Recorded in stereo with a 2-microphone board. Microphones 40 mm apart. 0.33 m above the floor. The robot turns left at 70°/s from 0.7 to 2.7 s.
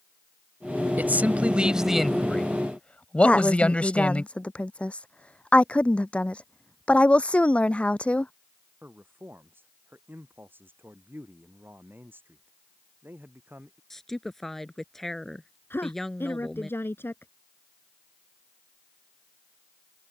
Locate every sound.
1.0 s a man speaking: 105° right; by 4.2 s 135° left
3.2 s a woman speaking: 30° left (ahead or behind)
8.8 s a man speaking: 55° right (ahead or behind)
13.9 s a woman speaking: 10° left (ahead or behind)
15.7 s a woman speaking: 70° left (ahead or behind)